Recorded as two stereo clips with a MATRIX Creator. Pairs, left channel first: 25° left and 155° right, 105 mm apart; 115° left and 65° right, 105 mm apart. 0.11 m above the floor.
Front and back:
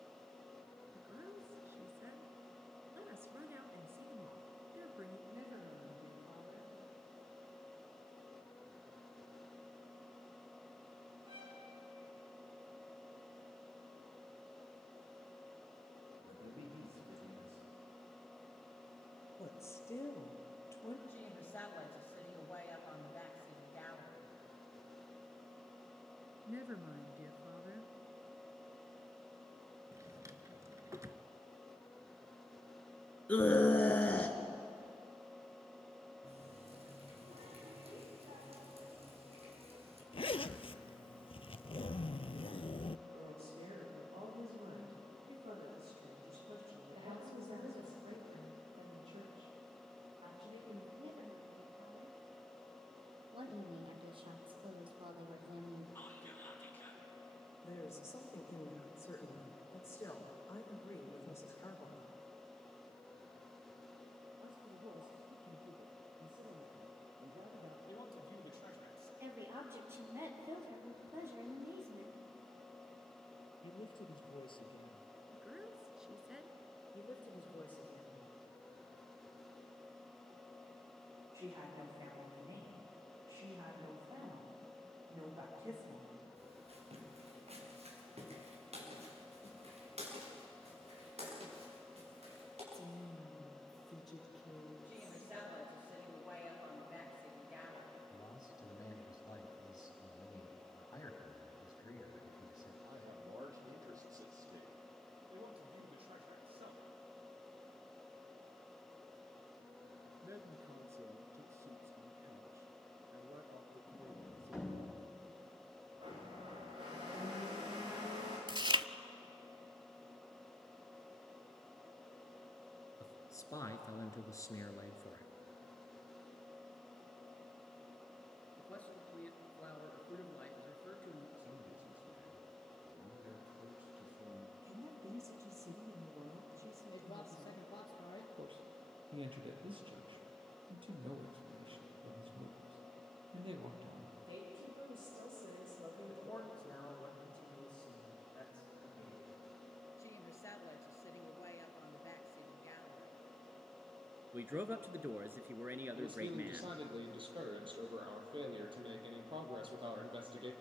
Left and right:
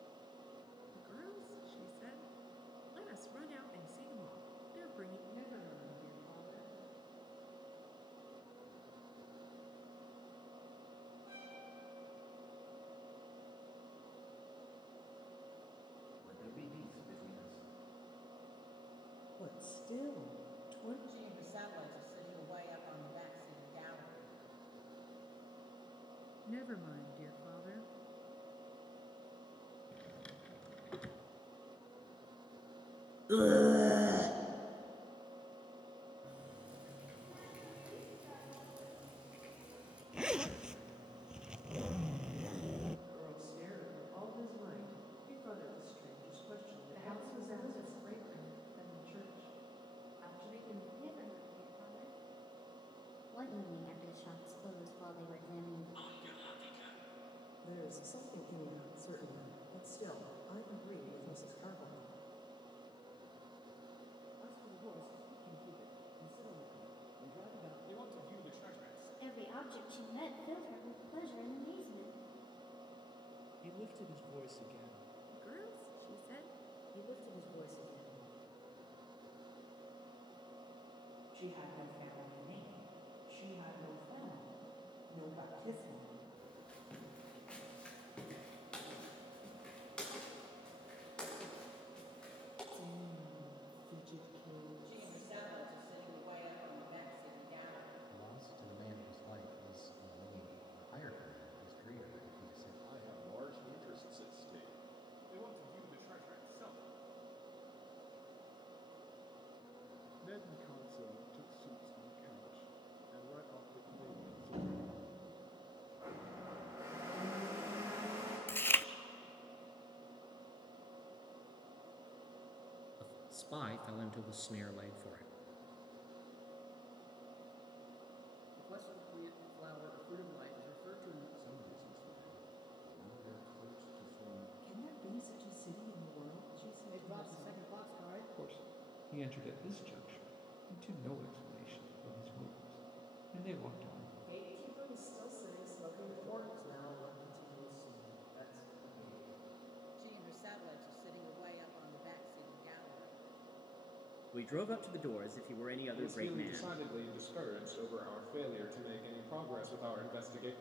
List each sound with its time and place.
0.9 s a woman speaking: 155° right, 1.3 m
5.3 s a woman speaking: 135° left, 8 m
11.3 s a violin: 115° right, 4.5 m
16.2 s a man speaking: 170° right, 5.5 m
19.4 s a woman speaking: 80° left, 2.5 m
21.1 s a woman speaking: 50° right, 4.5 m
26.5 s a woman speaking: 160° left, 1.1 m
29.9 s a drawer: straight behind, 0.8 m
33.3 s a scream: 35° right, 1.5 m
36.2 s a running tap: 145° right, 4 m
40.1 s a zipper: 15° left, 0.6 m
43.1 s a woman speaking: 150° right, 8 m
46.9 s a woman speaking: 140° right, 9 m
51.0 s a woman speaking: 140° right, 3.5 m
53.3 s a woman speaking: 170° left, 4 m
56.0 s whispering: 90° left, 4 m
57.6 s a woman speaking: 85° left, 6.5 m
64.4 s a man speaking: 135° right, 2 m
67.9 s a man speaking: 70° left, 4 m
69.2 s a woman speaking: 140° left, 3 m
73.6 s a man speaking: 25° left, 2.0 m
75.3 s a woman speaking: 130° left, 1.2 m
76.9 s a man speaking: 95° left, 6 m
81.3 s a woman speaking: 100° right, 7.5 m
86.4 s footsteps: 165° right, 3.5 m
92.7 s a woman speaking: 70° right, 4 m
94.8 s a woman speaking: 80° right, 10 m
98.1 s a man speaking: 75° left, 5.5 m
102.8 s a man speaking: 105° right, 3 m
105.3 s a man speaking: 135° right, 4 m
110.2 s a man speaking: 175° right, 1.5 m
113.9 s a sliding door: 70° right, 6 m
116.0 s a blender: 130° right, 7 m
118.5 s chewing: straight behind, 0.5 m
123.0 s a man speaking: 30° left, 1.5 m
128.6 s a man speaking: 45° right, 2 m
131.4 s a man speaking: 85° right, 2.5 m
134.6 s a woman speaking: 145° left, 2.5 m
136.9 s a man speaking: 15° right, 2 m
138.4 s a man speaking: 165° right, 3 m
144.3 s a woman speaking: 125° right, 7.5 m
146.1 s a man speaking: 100° left, 7 m
150.0 s a woman speaking: 30° right, 1.6 m
154.3 s a man speaking: 150° left, 1.2 m
155.9 s a man speaking: 130° right, 3 m